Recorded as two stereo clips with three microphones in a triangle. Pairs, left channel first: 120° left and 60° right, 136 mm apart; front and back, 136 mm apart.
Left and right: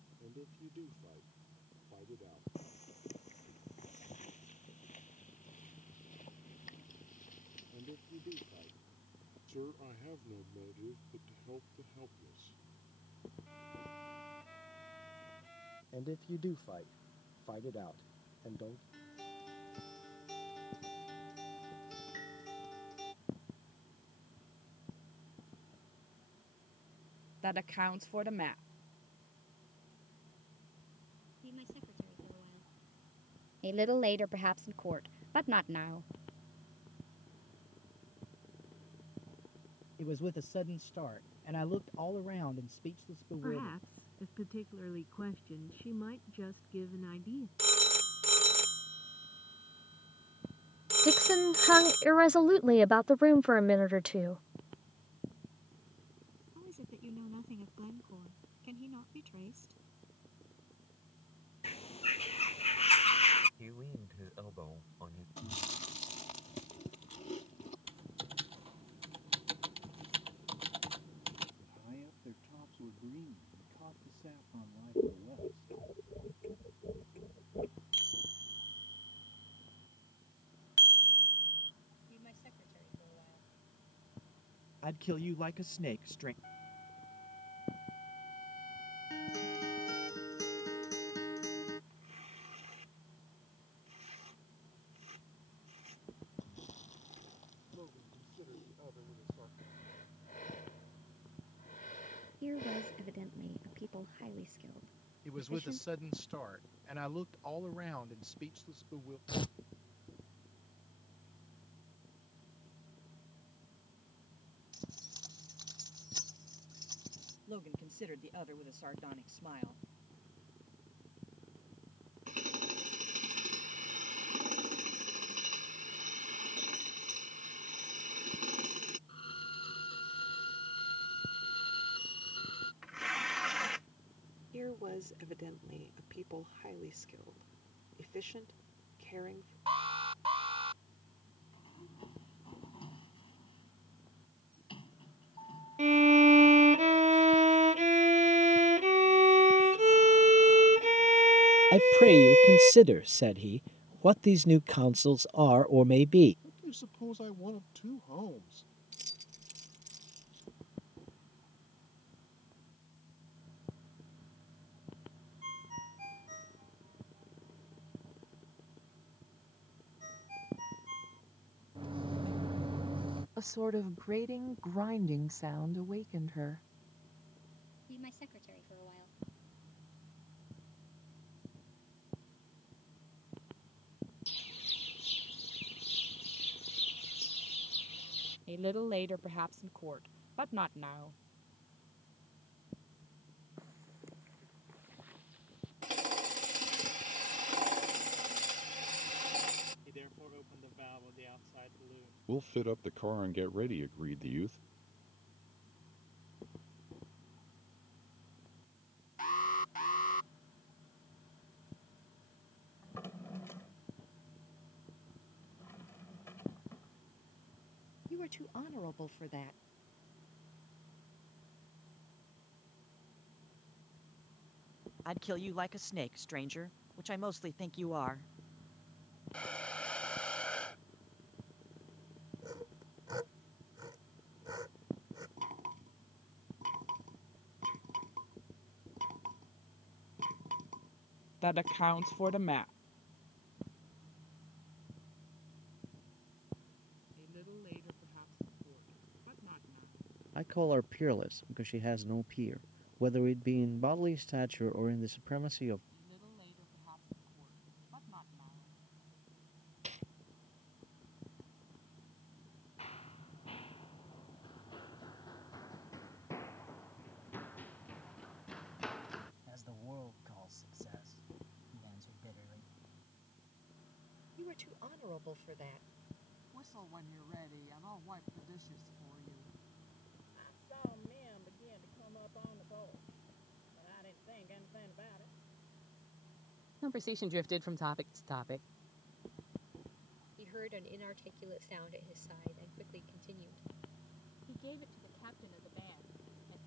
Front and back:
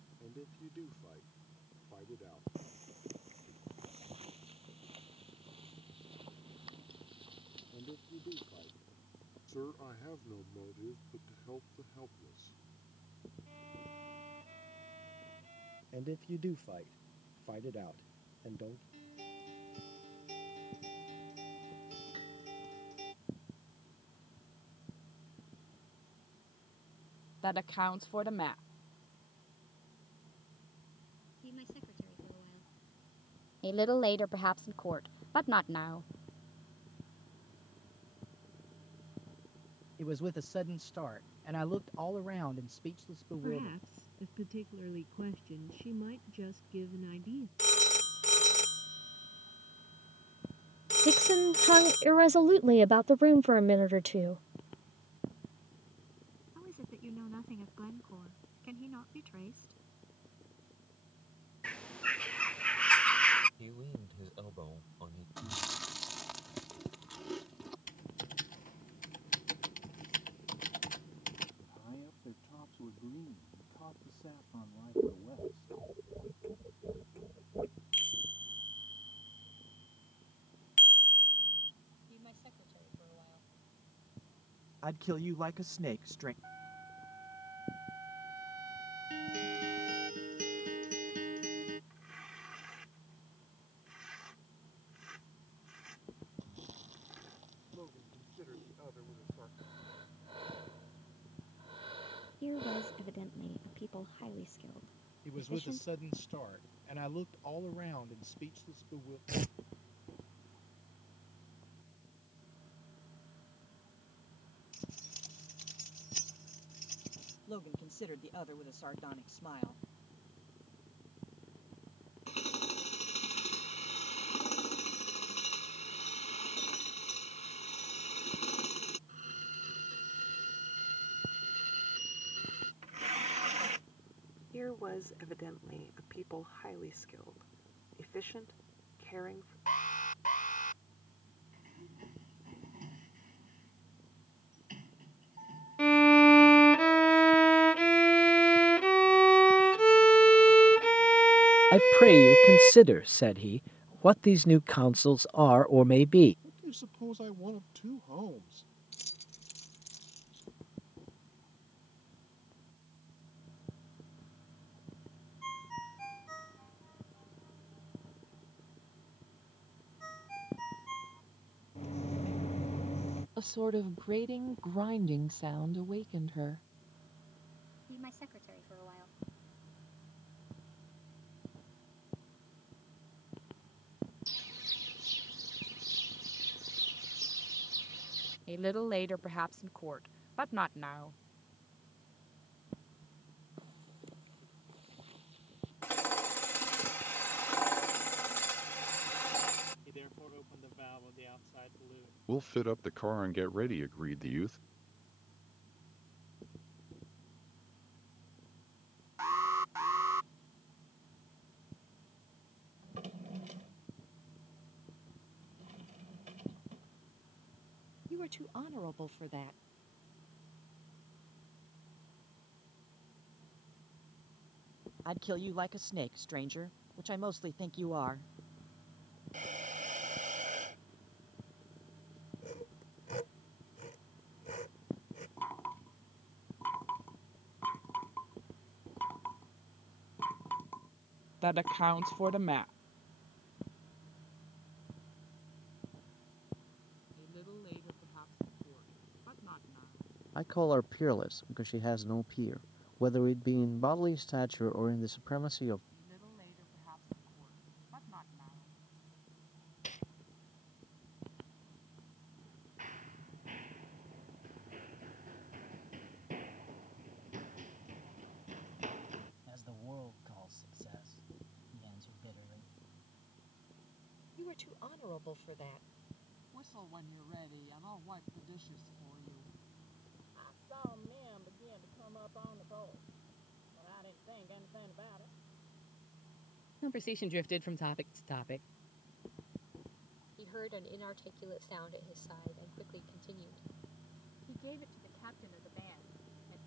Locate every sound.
0.2 s a man speaking: 85° right
2.5 s footsteps: 150° left; by 8.7 s 130° left
7.7 s a man speaking: 45° right
9.5 s a man speaking: 65° right
13.5 s a violin: 150° right
15.9 s a man speaking: 175° left
18.9 s a guitar: 150° right
22.1 s a piano: 135° left
27.4 s a woman speaking: 55° right
31.4 s a woman speaking: 25° right
33.6 s a woman speaking: 55° right
40.0 s a man speaking: 90° left
43.4 s a woman speaking: 165° right
47.6 s a phone ringing: 25° right
51.0 s a woman speaking: 140° right
56.5 s a woman speaking: 100° right
61.6 s a bird: 80° left
63.6 s a man speaking: 135° right
65.4 s chewing: 90° left
67.9 s typing on a keyboard: 15° right
71.6 s a man speaking: 50° right
75.0 s scissors: 115° left
77.9 s a chime: straight ahead
82.1 s a woman speaking: 135° left
84.8 s a man speaking: 115° left
86.4 s a trumpet: 115° left
89.1 s a guitar: 175° right
91.9 s tearing paper: 95° right
96.4 s chewing: 150° left
97.7 s a man speaking: 105° right
99.6 s breathing: 130° left
102.4 s a woman speaking: 45° right
105.2 s a man speaking: 25° left
109.3 s tearing paper: 175° left
114.7 s keys jangling: 5° right
117.5 s a man speaking: 45° right
122.3 s hammering: 35° right
129.1 s a violin: 165° left
132.8 s tearing paper: 145° right
134.5 s a woman speaking: 75° right
139.7 s an alarm: 10° right
141.5 s a sliding door: 170° left
145.8 s a violin: 80° right
151.7 s a man speaking: 80° right
156.4 s a man speaking: 150° left
158.9 s keys jangling: 40° right
165.4 s a ringtone: 85° right
171.8 s a microwave: 15° right
173.4 s a woman speaking: 125° right
177.9 s a woman speaking: 110° left
184.3 s a bird: 125° left
188.5 s a woman speaking: 85° right
193.6 s footsteps: 125° right; by 195.7 s 140° right
195.8 s hammering: 75° right
199.8 s a man speaking: 35° right
202.3 s a man speaking: 90° right
209.2 s an alarm: 110° left
212.8 s a drawer: 170° right
218.1 s a woman speaking: 145° left
225.1 s a man speaking: 150° right
229.3 s breathing: 160° right
232.4 s sawing: 5° right
235.4 s knocking: 75° right
241.4 s a woman speaking: 145° left
247.2 s a woman speaking: 50° right
250.3 s a man speaking: 60° right
255.9 s a woman speaking: 110° right
259.8 s a dropped coin: 25° right
262.8 s running footsteps: 160° left; by 269.3 s 150° right
269.5 s a man speaking: 125° right
274.4 s a woman speaking: 40° right
276.5 s a woman speaking: 125° right
280.4 s a woman speaking: 130° left
286.8 s a man speaking: 5° left
290.4 s a woman speaking: 55° right
294.5 s a woman speaking: 65° left